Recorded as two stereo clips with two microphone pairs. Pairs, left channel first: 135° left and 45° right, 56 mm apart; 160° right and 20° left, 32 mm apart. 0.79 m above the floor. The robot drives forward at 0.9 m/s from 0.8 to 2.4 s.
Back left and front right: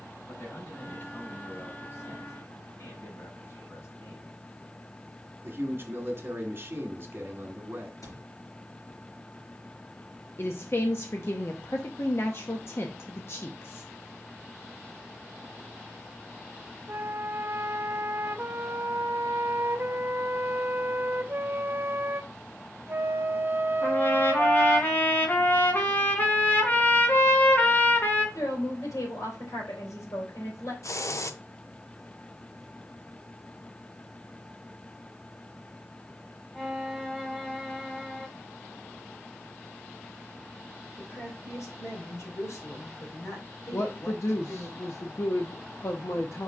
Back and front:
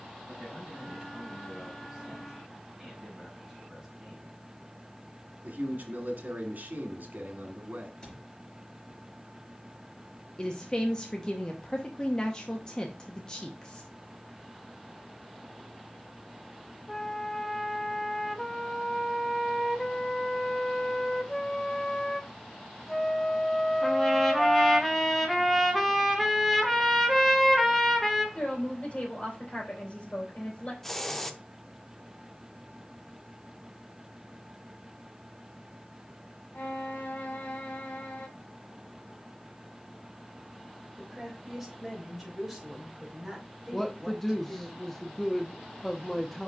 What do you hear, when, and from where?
0.3 s a man speaking: 75° left, 4 m; by 4.4 s 100° left, 4 m
5.4 s a man speaking: straight ahead, 2 m
8.0 s a cupboard door: 135° left, 4 m
10.4 s a woman speaking: 145° left, 0.7 m
16.9 s a flute: 80° right, 0.6 m
23.8 s a trumpet: 125° left, 1.2 m
28.4 s a woman speaking: 150° left, 3.5 m
30.8 s a hiss: 120° left, 0.5 m
36.5 s a violin: 145° right, 1.6 m
41.0 s a woman speaking: 105° left, 3 m
43.7 s a woman speaking: 120° left, 0.6 m